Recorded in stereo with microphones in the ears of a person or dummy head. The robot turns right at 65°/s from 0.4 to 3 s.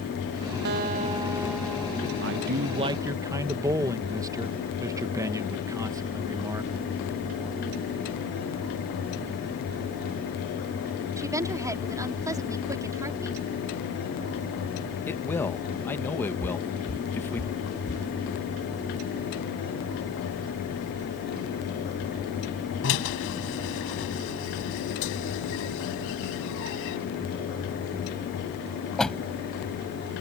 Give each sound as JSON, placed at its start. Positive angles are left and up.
{"t": 0.7, "sound": "a guitar", "azimuth_deg": -60}
{"t": 2.2, "sound": "a man speaking", "azimuth_deg": -70}
{"t": 11.2, "sound": "a woman speaking", "side_deg": -15}
{"t": 15.1, "sound": "a man speaking", "side_deg": 10}
{"t": 16.4, "sound": "footsteps", "side_deg": 55}
{"t": 22.8, "sound": "a drill", "side_deg": 70}
{"t": 29.0, "sound": "a door slam", "side_deg": 5}